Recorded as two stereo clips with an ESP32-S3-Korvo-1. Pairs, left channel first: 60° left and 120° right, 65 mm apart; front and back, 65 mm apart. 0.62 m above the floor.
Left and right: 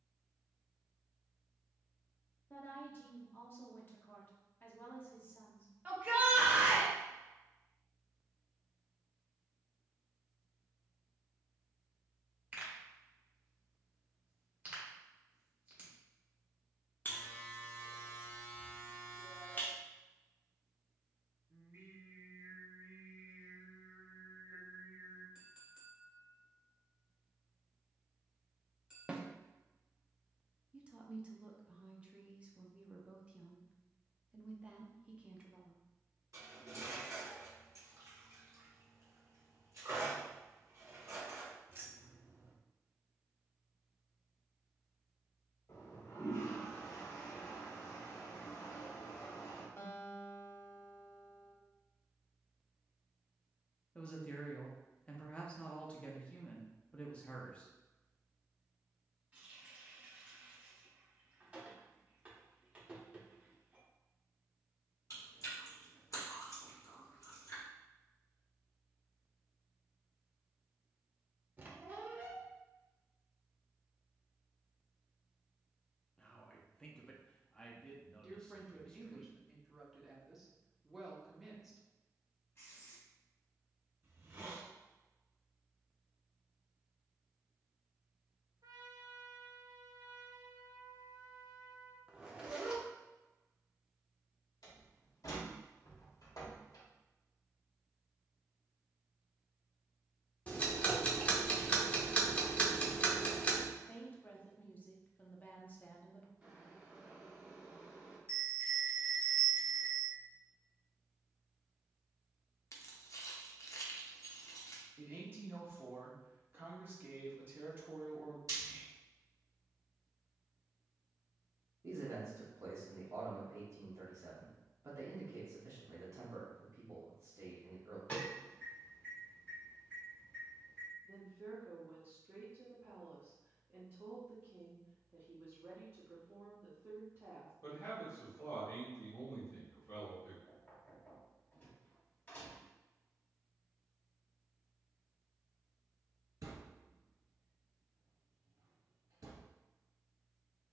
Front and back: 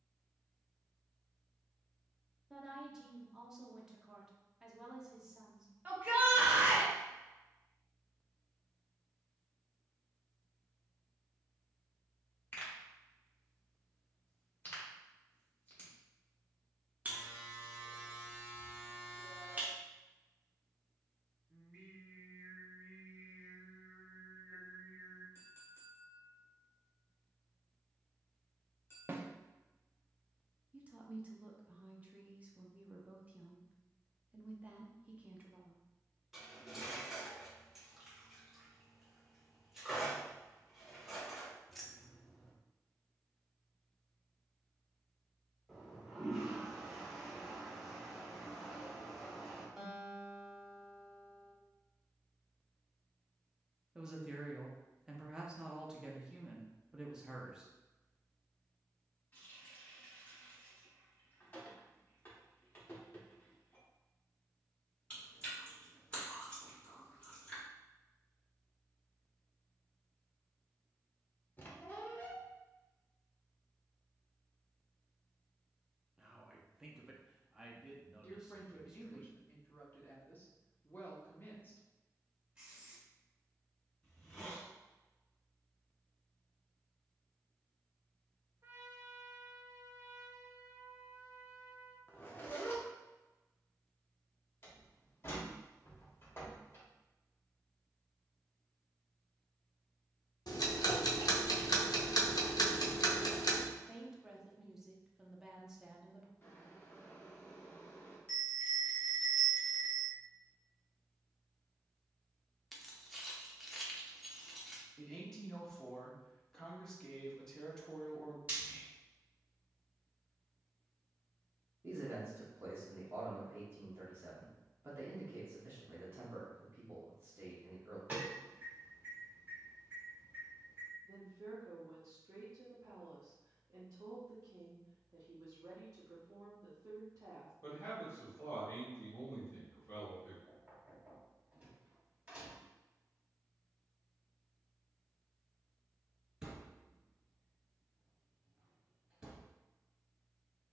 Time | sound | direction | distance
2.5 | a woman speaking | 100° left | 0.9 m
5.8 | a shout | 150° right | 0.9 m
12.5 | a pop | 60° right | 1.2 m
17.1 | a buzzer | 115° left | 0.7 m
21.5 | singing | 115° right | 1.0 m
25.4 | a clink | 45° right | 1.2 m
29.1 | a snare drum | straight behind | 0.5 m
30.7 | a woman speaking | 155° right | 0.6 m
36.3 | cutlery clinking | 95° right | 1.2 m
41.7 | keys jangling | 85° right | 0.6 m
45.7 | a toilet flushing | 90° left | 1.0 m
49.8 | a guitar | 90° left | 1.7 m
54.0 | a woman speaking | 110° left | 0.6 m
59.3 | a running tap | 55° right | 1.1 m
65.1 | chewing | 65° left | 1.8 m
71.6 | a squeak | 60° right | 0.7 m
76.2 | a man speaking | 115° left | 0.6 m
78.2 | a woman speaking | 40° right | 0.9 m
82.5 | writing | 105° left | 1.8 m
84.0 | a hiss | 75° right | 2.0 m
88.6 | a trumpet | 130° right | 0.6 m
92.1 | a zipper | 50° right | 0.7 m
94.6 | a door slam | 50° left | 1.2 m
100.5 | ticking | 5° right | 0.6 m
103.8 | a woman speaking | 100° left | 0.6 m
106.4 | boiling | 55° right | 1.2 m
108.3 | a bell | 70° right | 1.5 m
112.7 | keys jangling | 90° left | 0.6 m
115.0 | a man speaking | 80° right | 1.1 m
118.5 | frying | 120° right | 1.8 m
121.8 | a man speaking | 135° right | 1.0 m
128.1 | an alarm | 120° left | 1.8 m
131.1 | a woman speaking | 165° right | 0.9 m
137.6 | a man speaking | 40° left | 1.6 m
140.5 | knocking | 115° left | 1.7 m
146.4 | a thud | 105° right | 1.8 m